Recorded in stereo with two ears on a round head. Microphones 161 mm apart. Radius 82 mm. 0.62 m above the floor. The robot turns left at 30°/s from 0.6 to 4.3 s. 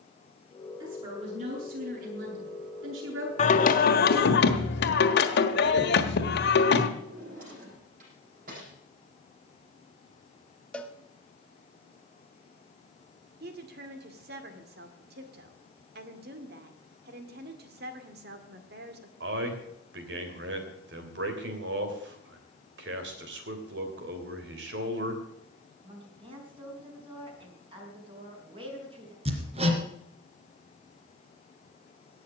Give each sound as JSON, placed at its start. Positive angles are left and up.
{"t": 0.8, "sound": "a woman speaking", "azimuth_deg": -20, "distance_m": 8.5}
{"t": 3.4, "sound": "singing", "side_deg": 45, "distance_m": 1.5}
{"t": 7.0, "sound": "a drawer", "side_deg": -50, "distance_m": 9.0}
{"t": 10.7, "sound": "a cowbell", "side_deg": 5, "distance_m": 1.0}
{"t": 13.4, "sound": "a woman speaking", "side_deg": -60, "distance_m": 2.0}
{"t": 19.2, "sound": "a man speaking", "side_deg": -65, "distance_m": 3.0}
{"t": 25.8, "sound": "a woman speaking", "side_deg": -30, "distance_m": 5.0}
{"t": 29.2, "sound": "hammering", "side_deg": -35, "distance_m": 2.5}